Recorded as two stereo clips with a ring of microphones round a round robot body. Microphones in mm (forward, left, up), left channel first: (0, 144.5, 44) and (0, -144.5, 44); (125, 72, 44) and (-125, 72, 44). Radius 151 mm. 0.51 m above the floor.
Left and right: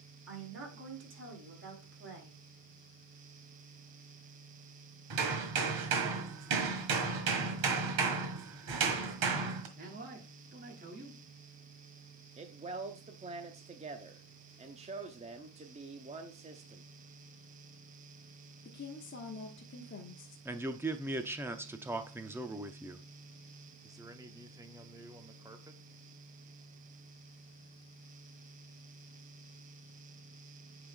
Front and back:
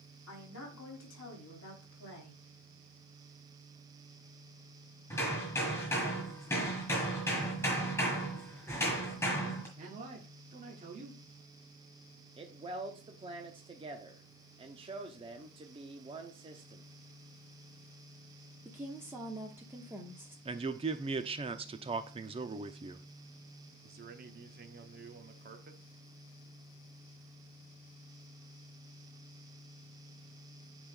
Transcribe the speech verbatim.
I am not going to tell you about the play. And why? Don't I tell you? It welds the planets together and shows them to be one system. The king saw enough to confirm this. And you'll give me a chance to talk things over with you. Is there anything new on the carpet?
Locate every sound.
0.3 s a woman speaking: 45° right, 4.5 m
5.1 s hammering: 80° right, 1.5 m
9.8 s a man speaking: 135° right, 1.4 m
12.4 s a man speaking: 135° right, 0.7 m
18.6 s a woman speaking: 105° left, 1.0 m
20.4 s a man speaking: 160° right, 0.6 m
23.8 s a man speaking: 160° right, 0.9 m